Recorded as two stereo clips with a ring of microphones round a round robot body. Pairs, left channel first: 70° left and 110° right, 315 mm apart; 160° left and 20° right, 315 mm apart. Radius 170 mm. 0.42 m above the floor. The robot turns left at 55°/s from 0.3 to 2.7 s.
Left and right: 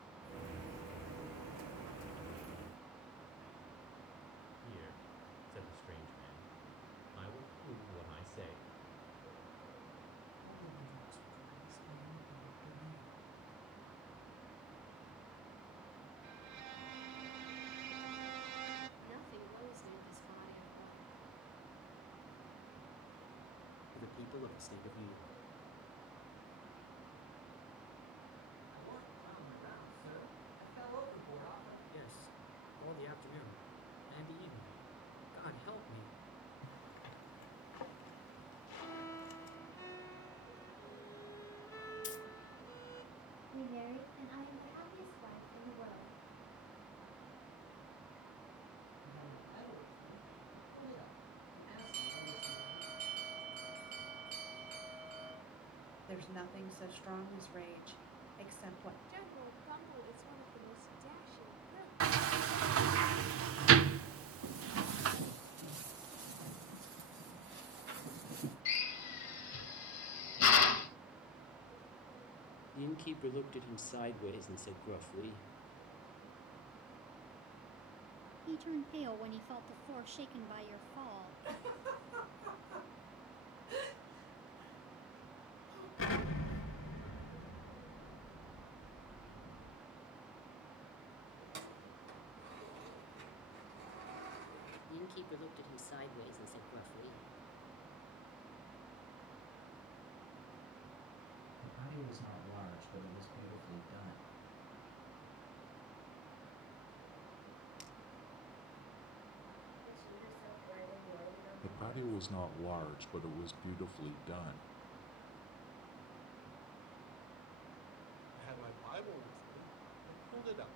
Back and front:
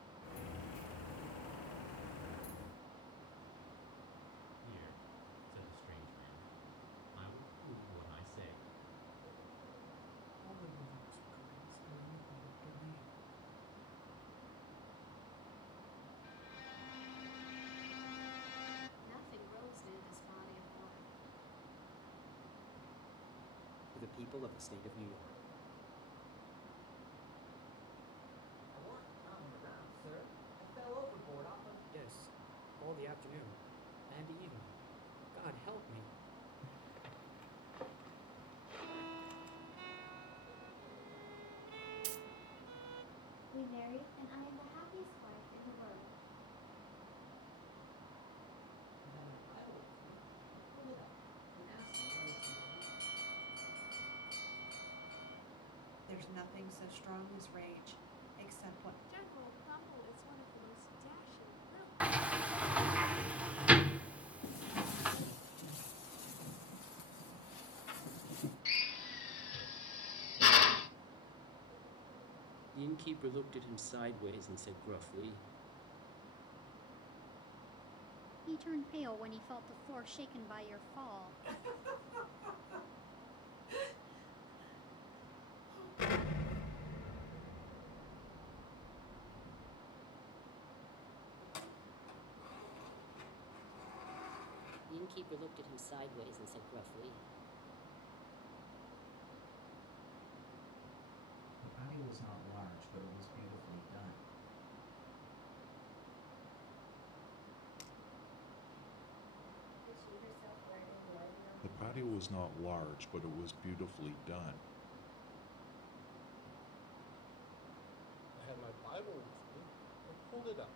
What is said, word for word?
"Here," said the strange man, "I will prove what I say." "All of those girls belong to me." Nothing grows near this body of water. For the people of the state of New York. Yes, all the afternoon and the evening. God help me. We married, and I am the happiest wife in the world. There's nothing so strong as rage, except what General Crumble is one of the most dashing girls. The innkeeper looked at him sideways and said gruffly, "He turned pale when he felt the floor shaken by your fall." The innkeeper looked at him sideways and said gruffly, "The patio was not large, but it was beautifully done." The patio was not large, but it was beautifully done. I had my Bible with me. I pulled it up.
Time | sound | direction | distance
4.6 | a man speaking | 25° right | 2.5 m
10.4 | a man speaking | 105° right | 3 m
16.2 | a violin | 155° right | 0.7 m
19.0 | a woman speaking | straight behind | 3.5 m
23.9 | a man speaking | 70° left | 1.1 m
28.7 | a man speaking | 100° right | 3.5 m
31.9 | a man speaking | 30° left | 1.3 m
36.6 | a zipper | 65° left | 1.1 m
38.8 | a violin | 15° right | 1.5 m
42.0 | a dropped coin | straight ahead | 1.0 m
43.5 | a woman speaking | 165° right | 4 m
49.0 | a man speaking | 90° right | 7.5 m
51.8 | an alarm | 100° right | 8.5 m
56.1 | a woman speaking | 25° right | 2.5 m
59.1 | a woman speaking | 165° right | 1.6 m
62.0 | a sliding door | 105° right | 1.0 m
64.4 | footsteps | 150° right | 6 m
68.7 | a drill | 110° left | 2.5 m
72.8 | a woman speaking | 15° left | 1.0 m
78.5 | a woman speaking | 105° right | 0.8 m
81.4 | a giggle | 55° right | 10 m
86.0 | an explosion | 120° left | 3 m
91.4 | keys jangling | 170° right | 4 m
94.9 | a woman speaking | 40° left | 1.1 m
101.6 | a man speaking | 55° right | 10 m
107.8 | a finger snap | 160° left | 4.5 m
109.8 | a woman speaking | 60° right | 9 m
111.6 | a man speaking | 120° left | 0.8 m
118.4 | a man speaking | 130° right | 1.8 m